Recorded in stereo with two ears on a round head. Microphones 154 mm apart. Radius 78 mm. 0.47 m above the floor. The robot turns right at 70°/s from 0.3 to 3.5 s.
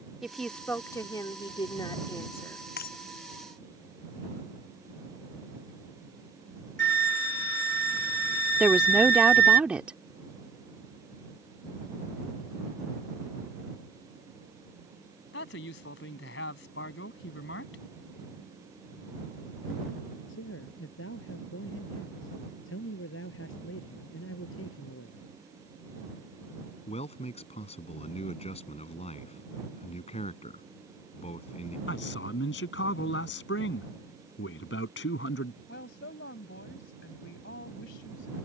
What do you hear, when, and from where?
0.2 s a woman speaking: centre (ahead or behind); by 2.6 s 10° left (ahead or behind)
2.8 s breaking glass: 60° left (ahead or behind); by 3.0 s 45° left (ahead or behind)
6.8 s a flute: 70° left (ahead or behind)
8.6 s a woman speaking: 5° right (ahead or behind)
15.3 s a man speaking: 75° left (ahead or behind)
20.3 s a man speaking: 85° left
26.9 s a man speaking: 35° left (ahead or behind)
31.9 s a man speaking: 70° left (ahead or behind)
35.7 s a woman speaking: 65° left (ahead or behind)